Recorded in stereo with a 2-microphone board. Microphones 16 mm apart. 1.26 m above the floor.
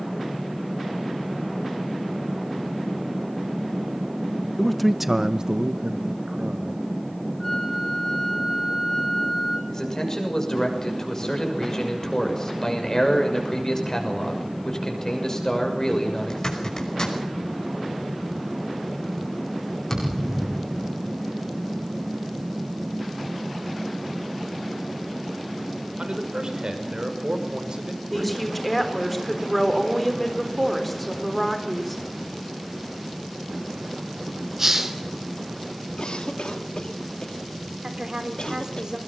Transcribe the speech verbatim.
Two or three times the little infant cried. His attention was directed to a certain region in Taurus by an error in the previous catalog, which contained a star really non-existent. Under the first head, there are four points of inquiry. These huge antlers could grow only amid the forests of the Rockies. After having passed the zone.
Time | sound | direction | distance
4.6 | a man speaking | 15° left (ahead or behind) | 1.2 m
7.4 | a flute | 10° left (ahead or behind) | 4.5 m
9.7 | a man speaking | 40° left (ahead or behind) | 6.5 m
16.3 | a zipper | 45° left (ahead or behind) | 5.5 m
19.9 | a thud | 30° left (ahead or behind) | 7 m
26.0 | a man speaking | 55° right (ahead or behind) | 4.5 m
28.1 | a woman speaking | 5° left (ahead or behind) | 3.5 m
34.6 | a hiss | 20° right (ahead or behind) | 2.5 m
36.0 | a cough | 80° left | 3 m
37.8 | a woman speaking | 50° right (ahead or behind) | 3.5 m